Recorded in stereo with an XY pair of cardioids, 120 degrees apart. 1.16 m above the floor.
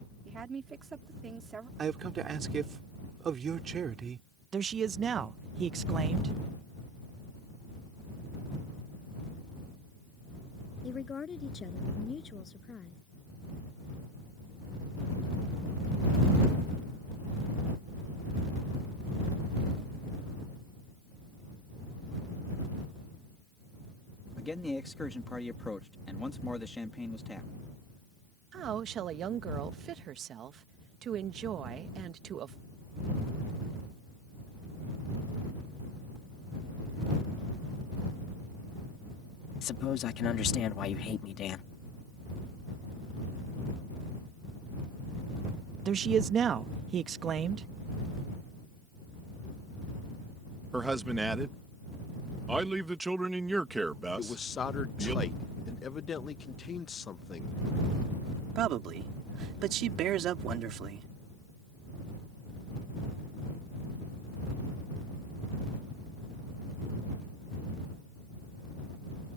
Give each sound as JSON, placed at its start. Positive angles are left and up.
{"t": 0.2, "sound": "a woman speaking", "azimuth_deg": -35}
{"t": 1.8, "sound": "a man speaking", "azimuth_deg": -45}
{"t": 4.5, "sound": "a man speaking", "azimuth_deg": -45}
{"t": 10.8, "sound": "a woman speaking", "azimuth_deg": 35}
{"t": 24.4, "sound": "a man speaking", "azimuth_deg": 10}
{"t": 28.5, "sound": "a woman speaking", "azimuth_deg": -60}
{"t": 39.6, "sound": "a man speaking", "azimuth_deg": 65}
{"t": 45.9, "sound": "a man speaking", "azimuth_deg": -50}
{"t": 50.7, "sound": "a man speaking", "azimuth_deg": -10}
{"t": 54.2, "sound": "a man speaking", "azimuth_deg": 35}
{"t": 58.5, "sound": "a man speaking", "azimuth_deg": -70}